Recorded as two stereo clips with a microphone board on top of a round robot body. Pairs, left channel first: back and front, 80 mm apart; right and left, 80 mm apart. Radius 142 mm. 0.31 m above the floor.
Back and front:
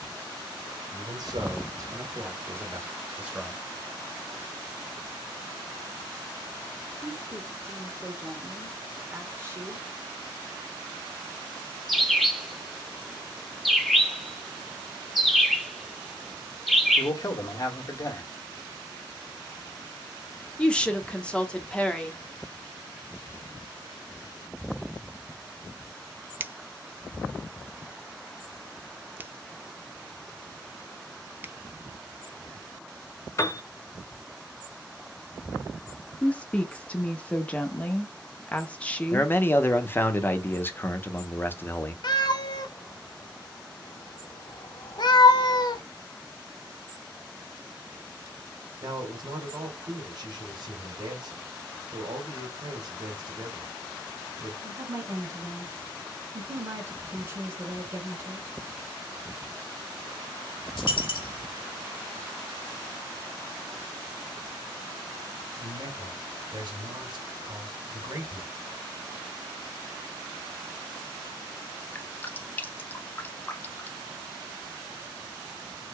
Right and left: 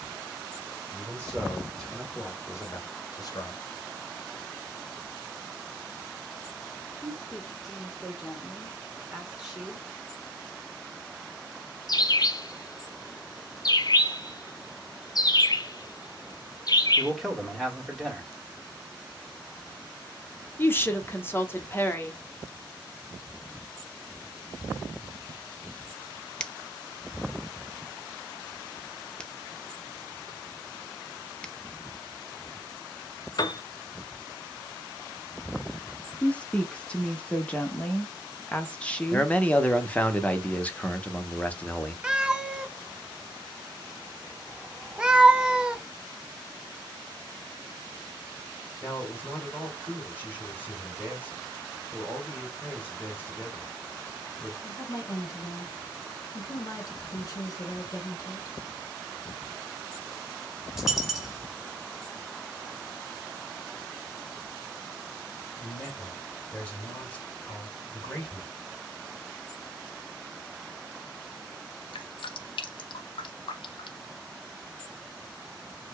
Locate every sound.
0.9 s a man speaking: 15° left, 1.5 m; by 3.6 s 80° right, 1.4 m
7.0 s a woman speaking: 15° left, 1.5 m
11.9 s a bird: 90° right, 0.9 m
17.0 s a man speaking: straight behind, 1.7 m
20.6 s a woman speaking: 115° right, 1.2 m
26.4 s a finger snap: 25° right, 0.7 m
33.4 s a piano: 125° right, 0.6 m
36.2 s a woman speaking: 135° right, 0.9 m
39.1 s a man speaking: 145° right, 0.9 m
42.0 s a cat meowing: 170° left, 0.7 m
48.8 s a man speaking: 25° right, 2.5 m
54.6 s a woman speaking: 50° right, 2.5 m
60.8 s a dropped coin: 175° left, 1.3 m
65.6 s a man speaking: 20° right, 2.5 m
71.9 s dripping: 110° right, 0.5 m